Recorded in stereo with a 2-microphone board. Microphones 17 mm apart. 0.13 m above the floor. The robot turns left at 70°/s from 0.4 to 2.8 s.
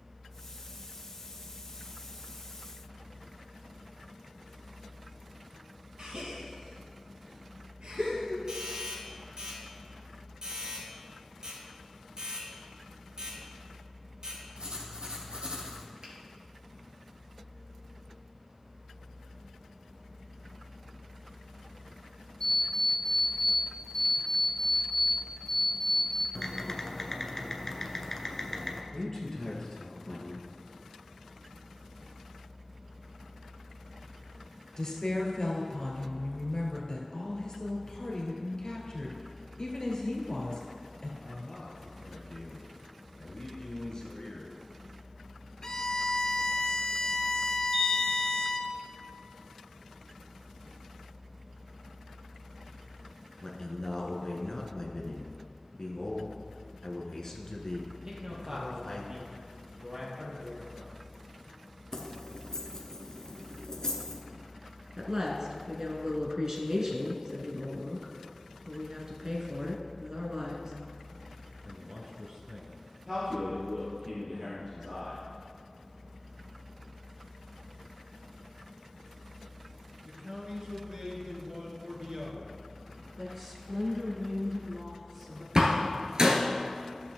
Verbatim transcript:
Are you too tired to talk, Mother? Despair fell upon him when he remembered that all his little party had been captured, even as he was. And I'm not like you. I leave you in severe. But and thou obey not my bidding. Behold, I will hasten to thee. Take no thought of thy feet, for I have heard your At last, we get a little appreciation, said the old monk, but we have to pay for it with our lives. And the monstrous thing. Calculated will came into Harrington's eye. The counties obeyed in one or the other. That splendor winged moths of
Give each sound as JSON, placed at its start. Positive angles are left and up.
{"t": 6.0, "sound": "a gasp", "side_deg": -55, "distance_m": 3.0}
{"t": 8.5, "sound": "a doorbell", "side_deg": -45, "distance_m": 3.0}
{"t": 14.6, "sound": "writing", "side_deg": -55, "distance_m": 1.9}
{"t": 16.0, "sound": "a finger snap", "side_deg": -55, "distance_m": 2.5}
{"t": 22.4, "sound": "an alarm clock", "side_deg": 30, "distance_m": 2.0}
{"t": 26.4, "sound": "typing on a keyboard", "side_deg": 20, "distance_m": 1.0}
{"t": 28.9, "sound": "a man speaking", "side_deg": 15, "distance_m": 3.0}
{"t": 34.8, "sound": "a woman speaking", "side_deg": 45, "distance_m": 2.0}
{"t": 41.2, "sound": "a man speaking", "side_deg": 50, "distance_m": 2.5}
{"t": 45.6, "sound": "a violin", "side_deg": 40, "distance_m": 0.8}
{"t": 47.7, "sound": "a chime", "side_deg": -25, "distance_m": 2.5}
{"t": 53.4, "sound": "a man speaking", "side_deg": 35, "distance_m": 1.5}
{"t": 58.0, "sound": "a man speaking", "side_deg": -45, "distance_m": 3.0}
{"t": 61.9, "sound": "keys jangling", "side_deg": 35, "distance_m": 1.0}
{"t": 65.0, "sound": "a woman speaking", "side_deg": -30, "distance_m": 1.2}
{"t": 71.7, "sound": "a man speaking", "side_deg": -40, "distance_m": 1.6}
{"t": 73.1, "sound": "a man speaking", "side_deg": -30, "distance_m": 2.5}
{"t": 80.0, "sound": "a man speaking", "side_deg": -40, "distance_m": 2.0}
{"t": 83.2, "sound": "a woman speaking", "side_deg": -15, "distance_m": 1.3}
{"t": 85.5, "sound": "a door slam", "side_deg": -45, "distance_m": 1.2}